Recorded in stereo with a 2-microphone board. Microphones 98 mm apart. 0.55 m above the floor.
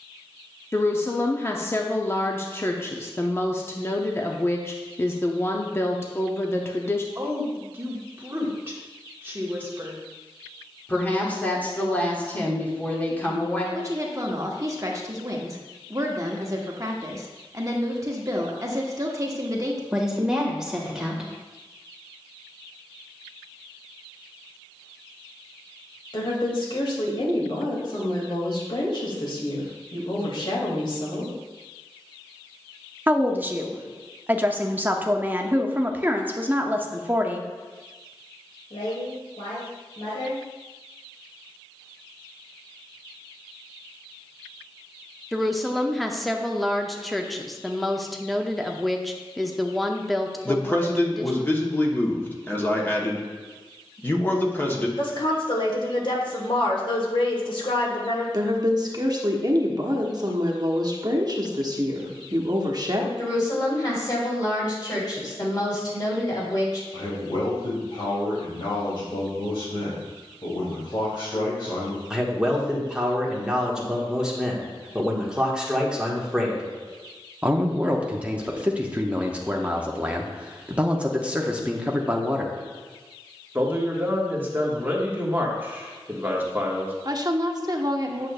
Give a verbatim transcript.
Jerusalem has several large churches, the most noted of which is the one built over the traditional... Oh, you brute, she whispered. Perhaps that's the last hymn before they come away. When she had flown off, he stretched his wings, whirred them as if for practice, and then moved his bill as if still tasting the date. What is the matter? Said the Count. There have been scarcely any buds on my lowest branches this year. You overshadow me so. How old is you? Addressing himself to a man who, from appearance, was not less than forty. Lady, wife, mother. Jerusalem has several large churches, the most noted of which is the one built... The president was visibly moved as I added, "You are the president." Thus constellated in the depths of Mars, those rays describe the better... There have been scarcely any buds on my lowest branches this year. You overshadow... Jerusalem has several large churches, the most noted of which... I have wealth and power and knowledge above most men, but when the clock strikes, I'm... I have wealth and power and knowledge above most men, but when the clock strikes, I'm afraid. Our own world contains but fifty-three million square miles of land, the balance of its surface being covered by water. Building are done and stand ready to march, advised Files. I shall not stay long at more.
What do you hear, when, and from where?
0.7 s a woman speaking: 25° left (ahead or behind), 0.6 m
7.2 s a woman speaking: 20° right (ahead or behind), 1.4 m
10.9 s a woman speaking: 15° left (ahead or behind), 1.6 m
13.7 s a woman speaking: 35° right (ahead or behind), 1.1 m
19.9 s a woman speaking: 5° right (ahead or behind), 1.8 m
26.1 s a woman speaking: 55° left (ahead or behind), 2.5 m
33.1 s a woman speaking: 20° right (ahead or behind), 0.7 m
38.7 s a woman speaking: 65° left (ahead or behind), 2.5 m
45.3 s a woman speaking: centre (ahead or behind), 0.7 m
50.5 s a man speaking: 20° left (ahead or behind), 1.1 m
55.0 s a woman speaking: 55° left (ahead or behind), 1.5 m
58.3 s a woman speaking: 40° right (ahead or behind), 1.1 m
63.2 s a woman speaking: 45° left (ahead or behind), 3 m
66.9 s a man speaking: 60° left (ahead or behind), 3 m
72.1 s a man speaking: 10° right (ahead or behind), 1.5 m
77.4 s a man speaking: 15° right (ahead or behind), 0.7 m
83.5 s a man speaking: 20° right (ahead or behind), 1.4 m
87.0 s a woman speaking: 40° right (ahead or behind), 0.8 m